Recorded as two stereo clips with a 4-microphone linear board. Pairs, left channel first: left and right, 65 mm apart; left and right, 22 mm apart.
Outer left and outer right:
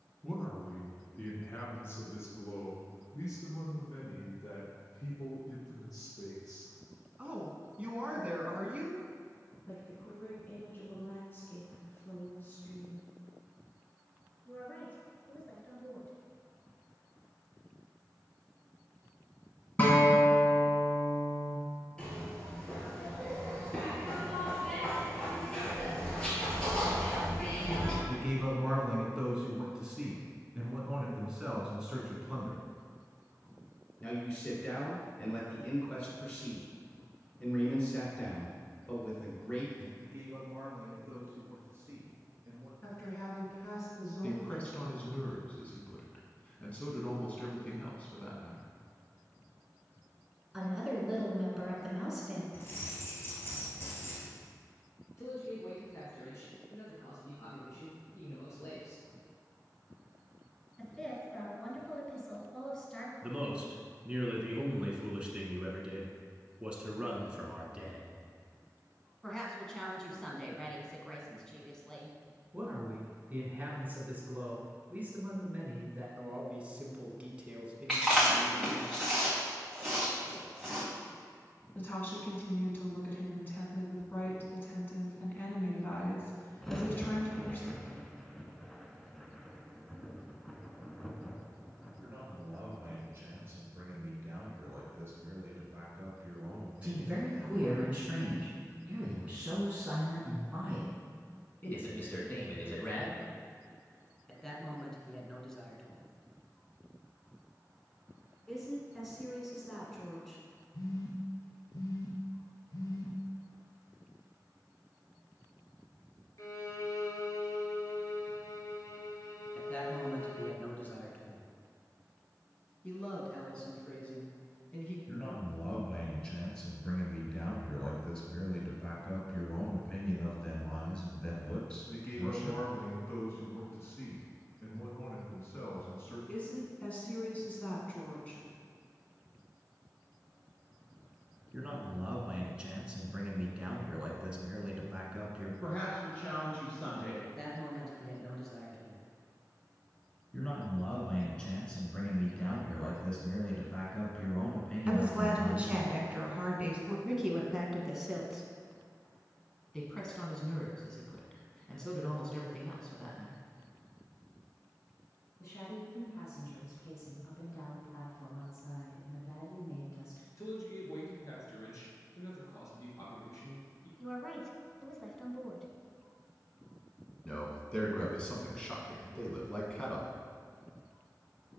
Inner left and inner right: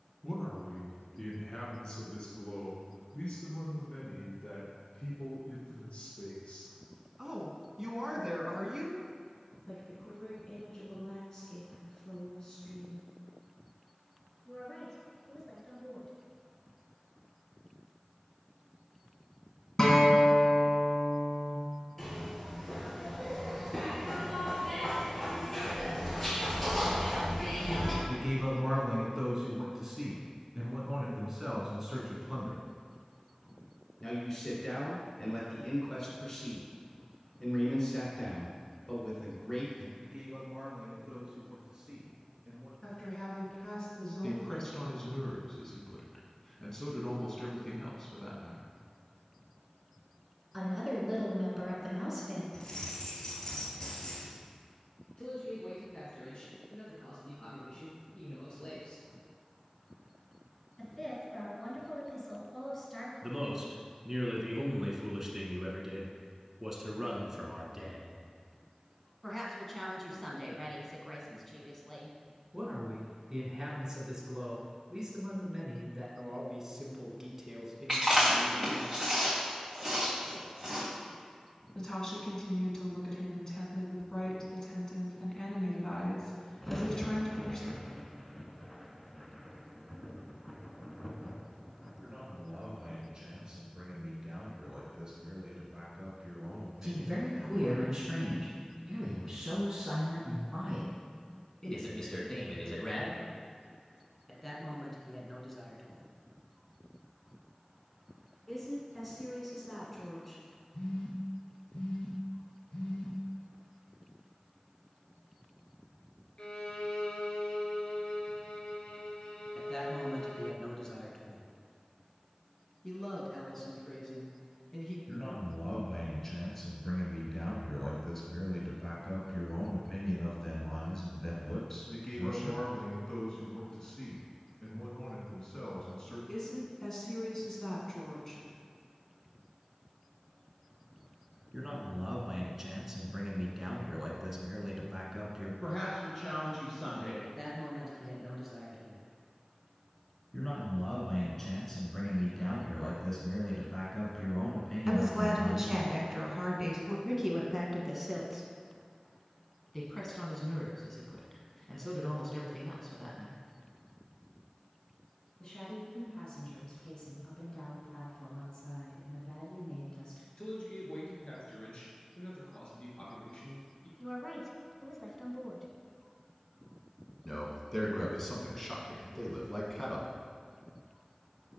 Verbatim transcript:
One argue the inhabitants of this globe, at least among the many, that people influence space. Oh, you are there, are you? Like the quivering image of a landscape in a flowing stream. You are right. He was left on board. They gave up marveling at those who went to sea, and went on it themselves in search of plunder. Now you sit down and let the inquest proceed. And Raymond sat down, but with a great... They gave up marveling at those who went to sea, and went... After having passed the zone... They pressed on his nerves, as he put it. And so did almost everything else, for that matter. Another little member of the mouse family. Pillage gave way to pasturage, another cause of depopulation, even among slaves. A fifth brought a wonderful epistle full of stark... The most, nearly the only foolish thing you ever did, was to run from our dead. Perhaps we'll challenge you someday, Rennie, said Grace mischievously. What are we, the inhabitants of this globe, least among the many that... Are all these simple details insignificant? Natasha continued to look at him intently with bright, attentive, and animated eyes, as if trying to understand. You're not in love by any chance, and bringing me down here like this merely to back up your own... Seemed very queer and strange. Everything was so silent and quiet. It isn't Mister Damon, is it, Rad? At that moment, he had no desire to know. Is it as serious as that, George? At that moment, he had no desire to know. He loved Allison Fraser, and he... You're not in love by any chance, and bringing me down here like this merely to back up your own opinion of them eyes and them lips? They gave up marveling at those who went to sea, and went on it themselves in search... Is it as serious as that, George? You're not in love by any chance, and bringing me down here like this merely to back up your... Perhaps we'll challenge you someday. At that moment, he had no desire to know. You're not in love by any chance, and bringing me down here like this merely to back up your own opinion... I was glad of the chat after a hard day's work. Ricky went back to the silts. They pressed on his nerves, as he put it, and so did almost everything else, for that matter. The shadow-hidden passengers pacing up and down the platform outside in the badly made dust... Tillage gave way to pasturage, another cause of depopulation... You are right. It was left on board. No, their grub is something shocking. They live like cattle.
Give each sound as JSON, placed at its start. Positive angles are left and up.
{"t": 0.2, "sound": "a man speaking", "side_deg": 5, "distance_m": 1.3}
{"t": 7.2, "sound": "a woman speaking", "side_deg": -20, "distance_m": 1.2}
{"t": 9.7, "sound": "a woman speaking", "side_deg": 30, "distance_m": 1.5}
{"t": 14.4, "sound": "a woman speaking", "side_deg": 30, "distance_m": 2.0}
{"t": 19.8, "sound": "a guitar", "side_deg": 30, "distance_m": 1.6}
{"t": 22.0, "sound": "a zipper", "side_deg": 15, "distance_m": 2.0}
{"t": 28.1, "sound": "a man speaking", "side_deg": -10, "distance_m": 1.9}
{"t": 34.0, "sound": "a man speaking", "side_deg": 30, "distance_m": 1.9}
{"t": 40.0, "sound": "a man speaking", "side_deg": -35, "distance_m": 2.0}
{"t": 42.8, "sound": "a woman speaking", "side_deg": 45, "distance_m": 2.0}
{"t": 44.2, "sound": "a woman speaking", "side_deg": 20, "distance_m": 1.1}
{"t": 50.5, "sound": "a woman speaking", "side_deg": -5, "distance_m": 2.0}
{"t": 52.5, "sound": "keys jangling", "side_deg": 40, "distance_m": 2.0}
{"t": 55.2, "sound": "a man speaking", "side_deg": 45, "distance_m": 1.7}
{"t": 60.8, "sound": "a woman speaking", "side_deg": 15, "distance_m": 1.7}
{"t": 63.2, "sound": "a man speaking", "side_deg": -15, "distance_m": 1.4}
{"t": 69.2, "sound": "a woman speaking", "side_deg": 10, "distance_m": 1.3}
{"t": 72.5, "sound": "a man speaking", "side_deg": -25, "distance_m": 1.4}
{"t": 76.2, "sound": "a man speaking", "side_deg": -15, "distance_m": 1.2}
{"t": 77.9, "sound": "chewing", "side_deg": 0, "distance_m": 2.5}
{"t": 81.8, "sound": "a woman speaking", "side_deg": 30, "distance_m": 1.7}
{"t": 86.6, "sound": "a crack", "side_deg": 5, "distance_m": 0.7}
{"t": 92.0, "sound": "a man speaking", "side_deg": -35, "distance_m": 2.5}
{"t": 96.8, "sound": "a man speaking", "side_deg": -20, "distance_m": 1.4}
{"t": 101.6, "sound": "a man speaking", "side_deg": 35, "distance_m": 1.7}
{"t": 104.3, "sound": "a man speaking", "side_deg": 5, "distance_m": 1.3}
{"t": 108.5, "sound": "a woman speaking", "side_deg": 5, "distance_m": 1.4}
{"t": 110.7, "sound": "a phone buzzing", "side_deg": 65, "distance_m": 1.6}
{"t": 116.4, "sound": "a violin", "side_deg": 55, "distance_m": 0.6}
{"t": 119.5, "sound": "a man speaking", "side_deg": 25, "distance_m": 1.4}
{"t": 122.8, "sound": "a man speaking", "side_deg": 20, "distance_m": 1.8}
{"t": 125.1, "sound": "a man speaking", "side_deg": 25, "distance_m": 1.7}
{"t": 131.9, "sound": "a man speaking", "side_deg": 40, "distance_m": 1.9}
{"t": 136.3, "sound": "a woman speaking", "side_deg": 20, "distance_m": 1.8}
{"t": 141.5, "sound": "a man speaking", "side_deg": -15, "distance_m": 1.3}
{"t": 145.6, "sound": "a woman speaking", "side_deg": 15, "distance_m": 2.5}
{"t": 147.2, "sound": "a man speaking", "side_deg": 5, "distance_m": 2.5}
{"t": 150.3, "sound": "a man speaking", "side_deg": 15, "distance_m": 1.7}
{"t": 154.9, "sound": "a woman speaking", "side_deg": -20, "distance_m": 1.3}
{"t": 157.1, "sound": "a woman speaking", "side_deg": -5, "distance_m": 1.1}
{"t": 159.7, "sound": "a woman speaking", "side_deg": 10, "distance_m": 1.0}
{"t": 165.4, "sound": "a woman speaking", "side_deg": 45, "distance_m": 2.0}
{"t": 170.4, "sound": "a man speaking", "side_deg": 55, "distance_m": 2.0}
{"t": 174.0, "sound": "a woman speaking", "side_deg": 5, "distance_m": 1.0}
{"t": 177.2, "sound": "a man speaking", "side_deg": 15, "distance_m": 1.2}